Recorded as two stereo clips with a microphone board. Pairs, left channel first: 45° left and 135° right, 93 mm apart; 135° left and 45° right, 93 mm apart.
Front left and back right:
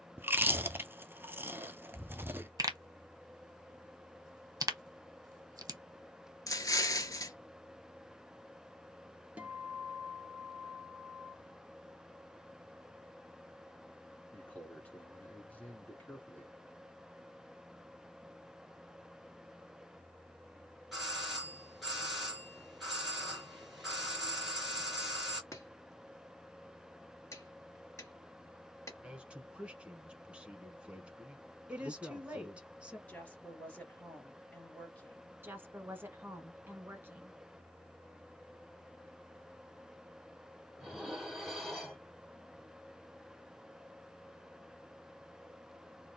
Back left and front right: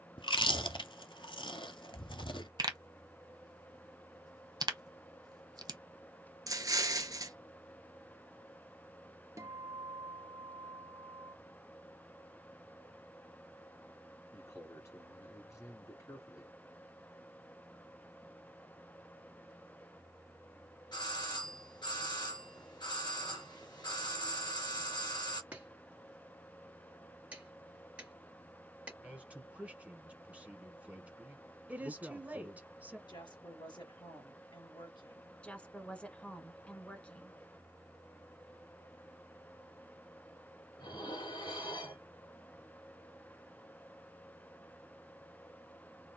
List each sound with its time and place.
0.2 s chewing: 160° left, 0.6 m
2.6 s a pop: 85° right, 0.8 m
6.5 s an explosion: straight ahead, 0.7 m
9.4 s a guitar: 70° right, 0.8 m
14.3 s a man speaking: 105° left, 1.7 m
20.9 s a doorbell: 140° left, 2.5 m
25.5 s chopping: 20° left, 1.9 m
29.0 s a man speaking: 85° right, 1.0 m
31.7 s a woman speaking: 80° right, 1.3 m
33.1 s a woman speaking: 120° left, 2.5 m
35.4 s a woman speaking: 165° right, 1.1 m
40.8 s dishes clattering: 135° left, 2.5 m